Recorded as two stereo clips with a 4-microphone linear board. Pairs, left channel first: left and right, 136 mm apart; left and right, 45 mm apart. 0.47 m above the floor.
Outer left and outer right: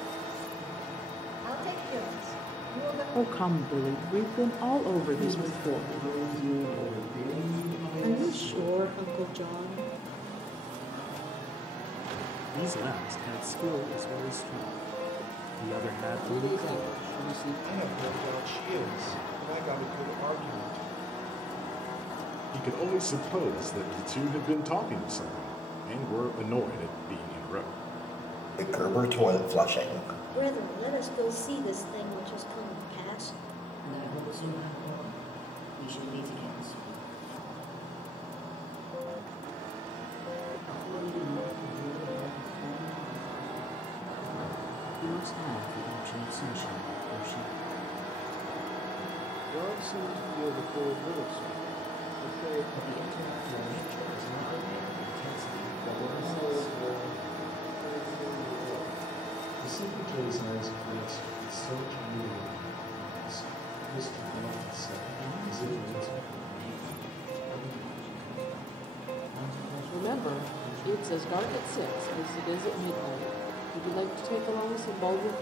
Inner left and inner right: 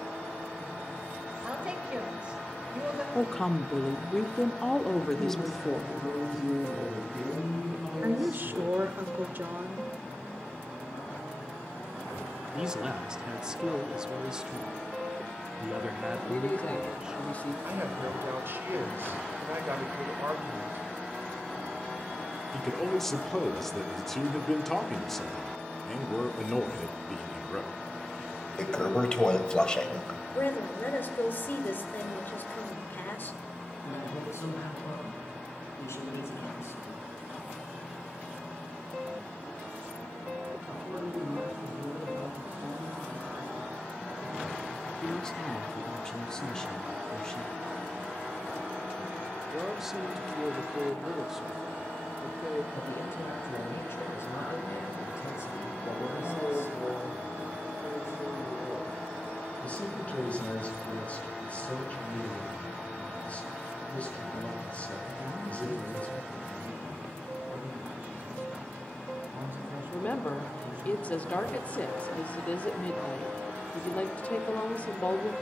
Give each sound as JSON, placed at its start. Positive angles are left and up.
{"t": 1.4, "sound": "a woman speaking", "side_deg": -25, "distance_m": 1.7}
{"t": 3.1, "sound": "a woman speaking", "side_deg": 10, "distance_m": 0.8}
{"t": 5.1, "sound": "a woman speaking", "side_deg": 0, "distance_m": 3.5}
{"t": 8.0, "sound": "a woman speaking", "side_deg": -50, "distance_m": 1.2}
{"t": 12.5, "sound": "a man speaking", "side_deg": -20, "distance_m": 0.8}
{"t": 16.3, "sound": "a man speaking", "side_deg": 35, "distance_m": 1.1}
{"t": 17.6, "sound": "a man speaking", "side_deg": -60, "distance_m": 1.7}
{"t": 22.5, "sound": "a man speaking", "side_deg": 5, "distance_m": 1.2}
{"t": 28.6, "sound": "a toilet flushing", "side_deg": 20, "distance_m": 1.5}
{"t": 30.3, "sound": "a woman speaking", "side_deg": 50, "distance_m": 1.8}
{"t": 33.8, "sound": "a man speaking", "side_deg": 80, "distance_m": 5.5}
{"t": 40.7, "sound": "a man speaking", "side_deg": -35, "distance_m": 4.5}
{"t": 45.0, "sound": "a man speaking", "side_deg": 20, "distance_m": 1.1}
{"t": 49.4, "sound": "a man speaking", "side_deg": -10, "distance_m": 0.8}
{"t": 52.7, "sound": "a man speaking", "side_deg": 85, "distance_m": 9.5}
{"t": 56.0, "sound": "a man speaking", "side_deg": 75, "distance_m": 8.0}
{"t": 59.6, "sound": "a man speaking", "side_deg": 30, "distance_m": 6.0}
{"t": 65.1, "sound": "a man speaking", "side_deg": -50, "distance_m": 4.0}
{"t": 69.9, "sound": "a woman speaking", "side_deg": 35, "distance_m": 1.1}